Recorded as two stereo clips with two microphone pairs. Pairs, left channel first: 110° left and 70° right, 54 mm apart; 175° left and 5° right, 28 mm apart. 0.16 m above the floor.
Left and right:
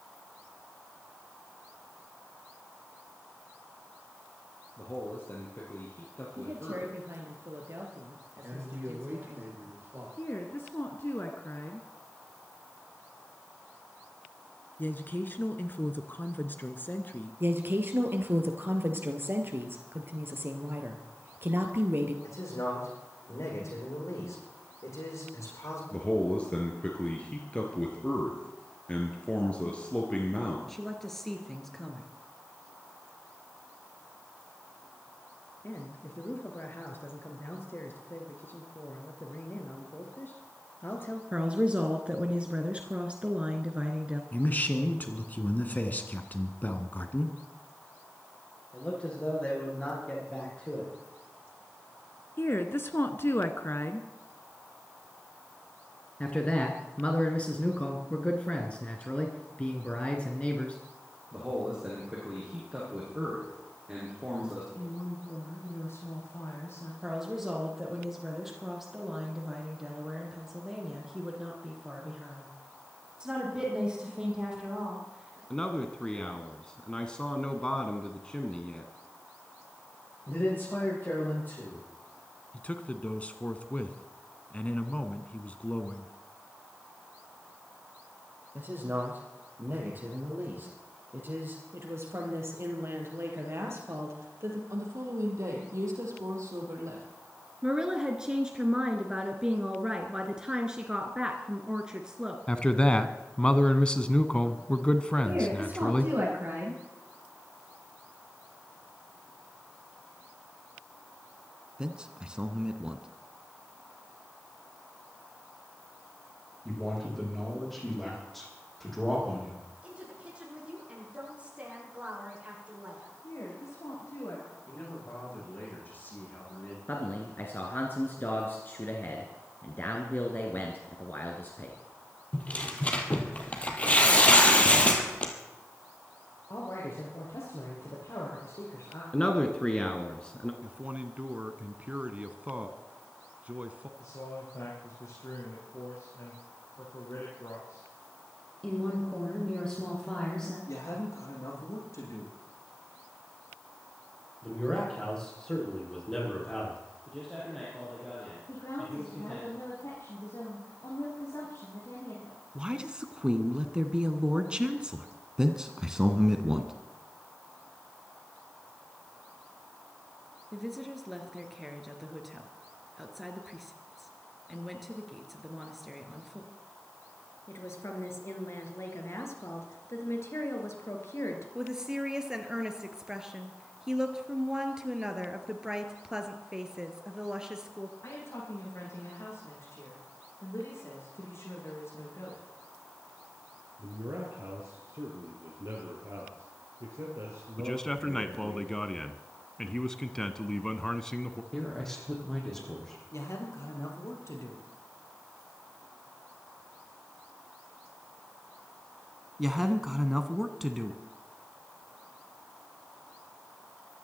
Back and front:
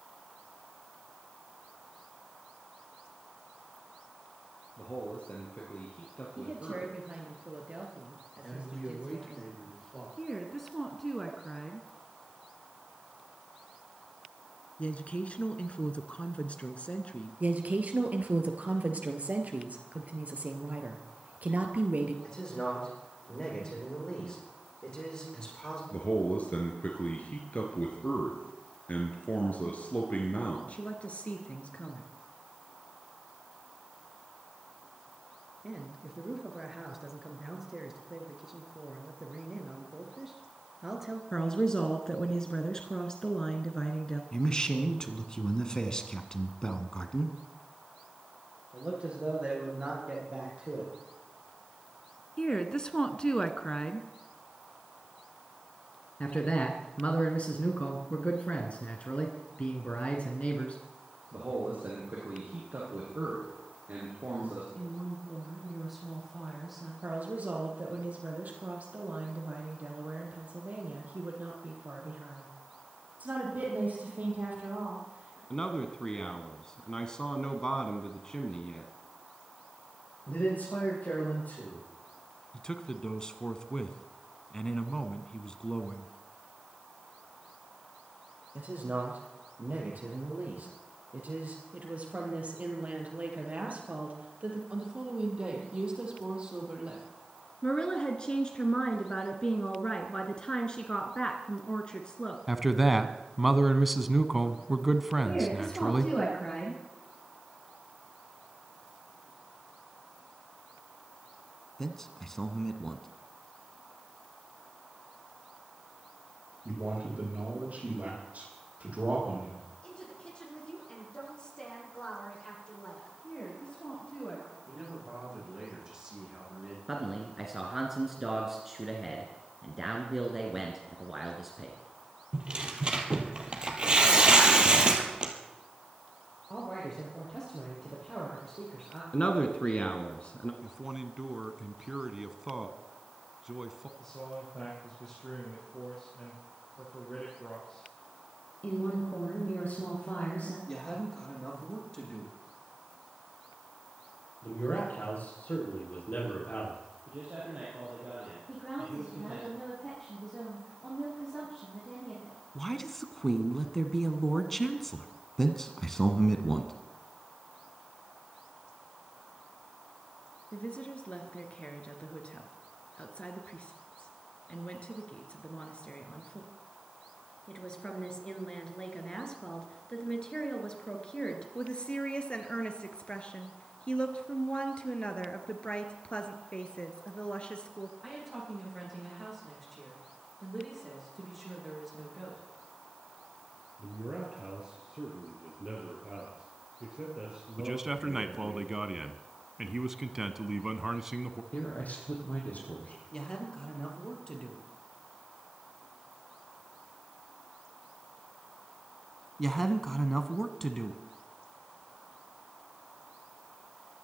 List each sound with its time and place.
4.8 s a man speaking: 155° left, 4.5 m
6.4 s a woman speaking: 45° right, 3 m
8.4 s a man speaking: 115° right, 7 m
10.2 s a woman speaking: 95° left, 1.5 m
14.8 s a woman speaking: 150° left, 1.6 m
17.4 s a woman speaking: 30° right, 2.5 m
22.2 s a man speaking: 110° left, 9 m
25.9 s a man speaking: 175° left, 2.5 m
30.7 s a woman speaking: 165° right, 3 m
35.6 s a man speaking: 70° left, 3.5 m
41.3 s a woman speaking: 130° right, 1.6 m
44.3 s a man speaking: 135° left, 1.8 m
48.7 s a man speaking: 45° left, 7.5 m
52.4 s a woman speaking: 125° left, 1.5 m
56.2 s a man speaking: 170° left, 2 m
61.3 s a man speaking: 5° left, 6.5 m
64.8 s a woman speaking: 75° left, 6.5 m
67.0 s a woman speaking: 15° left, 6.5 m
73.2 s a woman speaking: 5° left, 7.5 m
75.5 s a man speaking: 165° left, 1.4 m
80.3 s a man speaking: 165° left, 8.5 m
82.5 s a man speaking: 145° left, 1.3 m
88.5 s a man speaking: 20° right, 4.5 m
91.7 s a woman speaking: 40° right, 5 m
94.7 s a woman speaking: 60° right, 5 m
97.6 s a woman speaking: 140° right, 1.7 m
102.5 s a man speaking: 75° left, 1.1 m
105.2 s a woman speaking: 110° right, 9 m
111.8 s a man speaking: 125° right, 1.3 m
116.7 s a man speaking: 25° left, 8 m
119.8 s a woman speaking: 135° right, 7 m
123.2 s a woman speaking: 125° left, 7.5 m
124.7 s a man speaking: 60° left, 8.5 m
126.9 s a man speaking: 70° left, 2 m
132.3 s tearing paper: 50° left, 2.5 m
136.5 s a man speaking: 100° left, 5 m
139.1 s a man speaking: 175° left, 1.6 m
140.6 s a man speaking: 70° right, 1.3 m
144.0 s a man speaking: 95° left, 5 m
148.6 s a woman speaking: 175° right, 5.5 m
150.7 s a man speaking: 100° left, 9 m
154.4 s a man speaking: 170° right, 6 m
157.1 s a man speaking: 25° left, 5.5 m
158.5 s a woman speaking: 80° left, 8.5 m
162.6 s a woman speaking: 120° right, 1.5 m
165.4 s a man speaking: 130° right, 1.2 m
170.5 s a woman speaking: 155° right, 3 m
177.5 s a woman speaking: 120° left, 3 m
181.6 s a woman speaking: 145° right, 2.5 m
188.0 s a woman speaking: 80° left, 9.5 m
193.8 s a man speaking: 70° right, 4 m
197.6 s a man speaking: 45° left, 1.1 m
201.5 s a man speaking: 165° right, 6 m
203.1 s a man speaking: 115° left, 4 m
209.4 s a man speaking: 135° right, 1.0 m